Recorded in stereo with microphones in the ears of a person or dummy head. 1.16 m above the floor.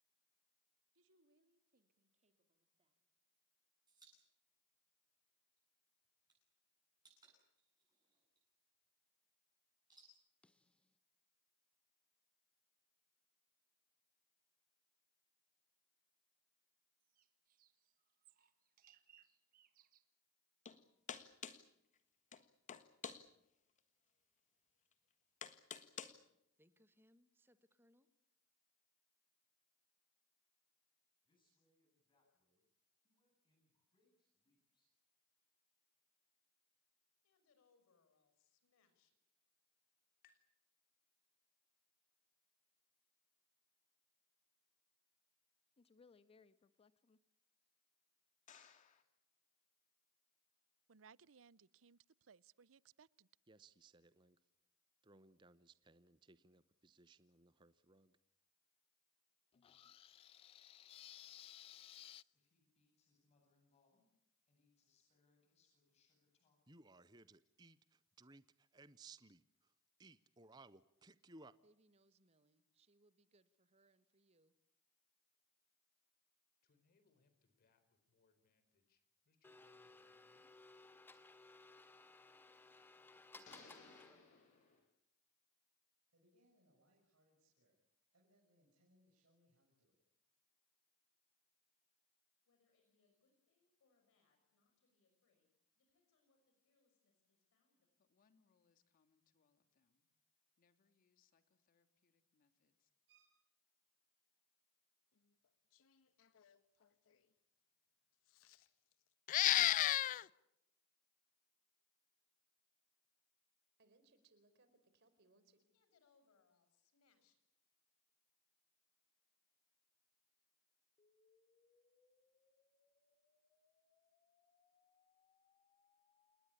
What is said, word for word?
Did you really think me capable of that? Think of him, said the colonel. This way and that way, he went in great leaps. Hand it over or I'll smash it. It's really very perplexing. When Raggedy Andy came to the place where he expected... Yes, he said at length, throwing down his pen and taking up a position on the hearth rug. If he beats his mother-in-law and eats asparagus with a sugar topping... You are here to eat, drink, and sleep. Eat, or I will kick you out. Baby knows Millie. She will be good for her and for you. To enable him to bat with more advantage, Mister They began in a light-hearted spirit, evidently intending to show me how to do it. Whether it be a good thing or a bad, not to be afraid, depends on what the fearlessness is founded upon. But one rule is common to all of them. Never use psychotherapeutic methods. Chewing Apple Part three. I ventured to look up at the Kelpie once or twice. Hand it over or I'll smash it.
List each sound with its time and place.
0.9 s a woman speaking: 75° right (ahead or behind), 2.5 m; by 3.0 s 30° right (ahead or behind), 3 m
3.9 s a pop: 25° right (ahead or behind), 9 m
10.4 s a snare drum: 5° left (ahead or behind), 0.9 m
17.0 s a bird: 50° right (ahead or behind), 1.7 m
20.6 s hammering: 40° left (ahead or behind), 1.5 m
26.6 s a woman speaking: 10° right (ahead or behind), 1.5 m
31.2 s a man speaking: 25° left (ahead or behind), 8 m
37.2 s a woman speaking: 80° left, 5.5 m
40.2 s tapping: 55° left (ahead or behind), 3.5 m
45.8 s a woman speaking: 30° left (ahead or behind), 1.2 m
48.5 s a clap: 40° left (ahead or behind), 2 m
50.9 s a woman speaking: 75° right (ahead or behind), 0.6 m
53.5 s a man speaking: 25° right (ahead or behind), 0.8 m
59.5 s sawing: 35° left (ahead or behind), 0.6 m
62.3 s a woman speaking: 40° left (ahead or behind), 9.5 m
66.7 s a man speaking: 20° right (ahead or behind), 0.7 m
71.6 s a woman speaking: 35° right (ahead or behind), 1.4 m
76.6 s a man speaking: 55° left (ahead or behind), 4 m
79.4 s a blender: 10° left (ahead or behind), 1.4 m
83.5 s a gunshot: 40° left (ahead or behind), 9.5 m
86.1 s a man speaking: 85° right, 6 m
92.5 s a woman speaking: 75° left (ahead or behind), 6.5 m
98.0 s a woman speaking: 50° left (ahead or behind), 2.5 m
103.1 s a violin: 65° right (ahead or behind), 5.5 m
105.1 s chewing: 70° left (ahead or behind), 1.8 m
109.3 s a scream: 45° left (ahead or behind), 0.9 m
113.8 s a woman speaking: 65° right (ahead or behind), 4.5 m
115.7 s a woman speaking: 85° left, 6 m
121.0 s an explosion: 30° left (ahead or behind), 4 m